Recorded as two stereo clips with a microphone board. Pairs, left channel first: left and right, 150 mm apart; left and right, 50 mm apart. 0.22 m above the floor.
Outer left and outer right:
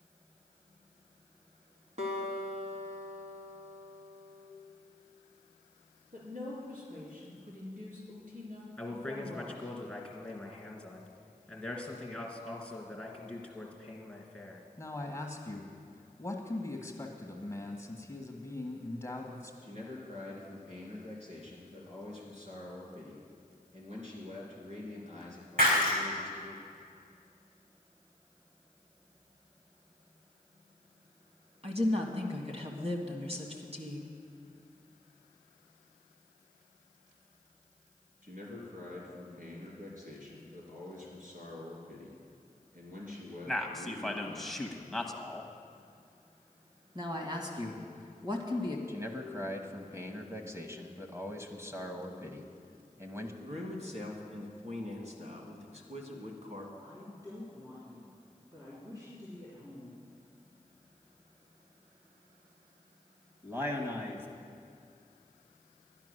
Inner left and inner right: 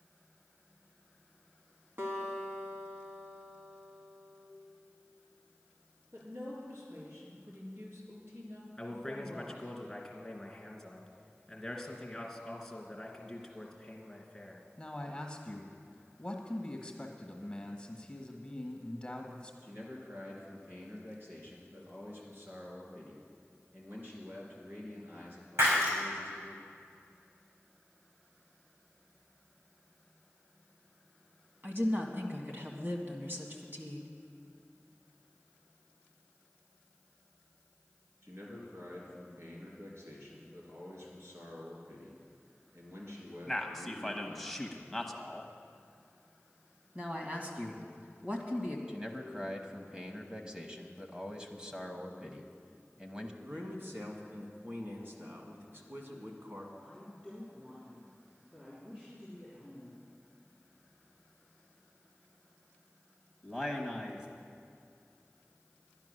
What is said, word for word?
But no persuasion could induce Uttina. I will bring as much gold as I can lay my hands on, and there is something else also that I can do towards paying my fare. Now I ask you, what can be expected of man since he is a being endowed with... She never cried from pain or vexation, but always from sorrow or pity. And when she wept, her radiant eyes applied her I did not think I could have lived under such fatigue. She never cried from pain or vexation, but always from sorrow or pity. And when she wept... Now, see if I don't shoot him, that's all. Now I ask you, what can be... She never cried from pain or vexation, but always from sorrow or pity. And when... The room itself in the Queen Anne style with exquisite wood carved. I don't want him, but I wish to be at home. Lionize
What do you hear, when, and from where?
2.0 s a guitar: 50° right (ahead or behind), 2 m
6.1 s a woman speaking: 65° right (ahead or behind), 4 m
8.8 s a man speaking: 5° left (ahead or behind), 2.5 m
14.8 s a man speaking: 15° left (ahead or behind), 1.2 m
19.6 s a man speaking: 50° right (ahead or behind), 3.5 m
25.6 s breaking glass: 70° right (ahead or behind), 5.5 m
31.6 s a woman speaking: 45° right (ahead or behind), 1.6 m
38.2 s a man speaking: 65° right (ahead or behind), 2.5 m
43.5 s a man speaking: centre (ahead or behind), 1.0 m
47.0 s a man speaking: 30° right (ahead or behind), 1.7 m
48.9 s a man speaking: 20° right (ahead or behind), 1.0 m
53.4 s a man speaking: 50° right (ahead or behind), 1.8 m
56.8 s a woman speaking: 25° right (ahead or behind), 3 m
63.4 s a man speaking: 15° right (ahead or behind), 1.4 m